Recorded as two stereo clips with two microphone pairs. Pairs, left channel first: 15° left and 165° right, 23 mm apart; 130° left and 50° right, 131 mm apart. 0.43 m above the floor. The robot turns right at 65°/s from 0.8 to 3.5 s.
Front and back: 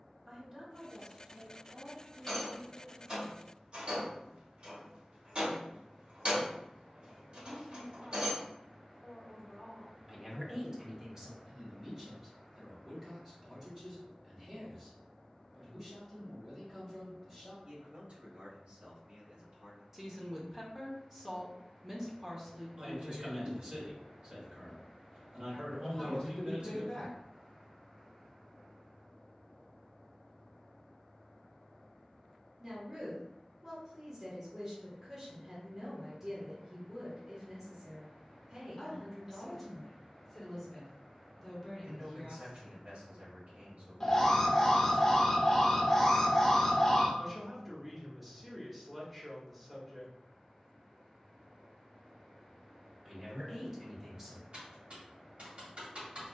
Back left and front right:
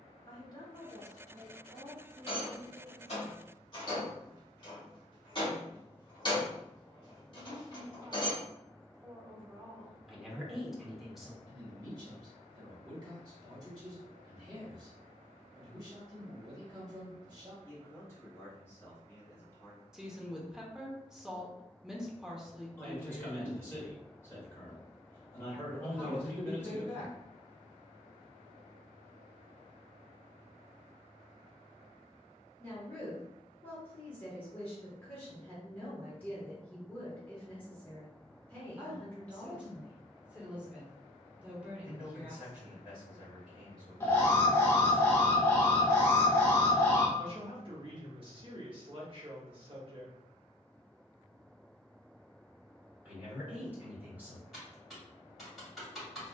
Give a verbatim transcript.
I have done my best to make all the food easy and simple. Do you mean quality or overall? I never ate anything except mm, meat chips. There are woodcocks, partridges, and hares. But who shot them or where they come from? The shot. He had grown to regard himself merely as a part of it. Season with pepper, salt, minced parsley, I and have just come into the city, said the colonel, and I heard only How a few did we minutes take ago. it back? Now Ruth, well pleased at his wish for the cushion, had no idea that he would, if necessary, pay a hundred dollars for it. Certainly, said Elizabeth, though burning In with no conception curiosity. investors ever came so close to making such a deal. I shall have to read him a serious lecture on the subject. I never ate anything except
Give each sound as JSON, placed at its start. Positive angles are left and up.
{"t": 0.3, "sound": "a woman speaking", "azimuth_deg": 130, "distance_m": 0.8}
{"t": 2.3, "sound": "a rattle", "azimuth_deg": 90, "distance_m": 1.0}
{"t": 7.3, "sound": "a woman speaking", "azimuth_deg": -45, "distance_m": 0.8}
{"t": 10.1, "sound": "a woman speaking", "azimuth_deg": -140, "distance_m": 0.8}
{"t": 11.5, "sound": "a man speaking", "azimuth_deg": -105, "distance_m": 1.4}
{"t": 17.6, "sound": "a man speaking", "azimuth_deg": -165, "distance_m": 1.8}
{"t": 19.9, "sound": "a woman speaking", "azimuth_deg": -135, "distance_m": 0.7}
{"t": 22.8, "sound": "a man speaking", "azimuth_deg": -170, "distance_m": 1.6}
{"t": 25.8, "sound": "a man speaking", "azimuth_deg": 60, "distance_m": 1.3}
{"t": 32.6, "sound": "a woman speaking", "azimuth_deg": -175, "distance_m": 1.0}
{"t": 38.8, "sound": "a woman speaking", "azimuth_deg": 10, "distance_m": 1.1}
{"t": 41.8, "sound": "a man speaking", "azimuth_deg": 170, "distance_m": 2.0}
{"t": 44.0, "sound": "an alarm", "azimuth_deg": 75, "distance_m": 0.7}
{"t": 47.2, "sound": "a woman speaking", "azimuth_deg": -85, "distance_m": 1.1}
{"t": 53.0, "sound": "a woman speaking", "azimuth_deg": -120, "distance_m": 1.5}
{"t": 54.5, "sound": "typing on a keyboard", "azimuth_deg": -145, "distance_m": 1.7}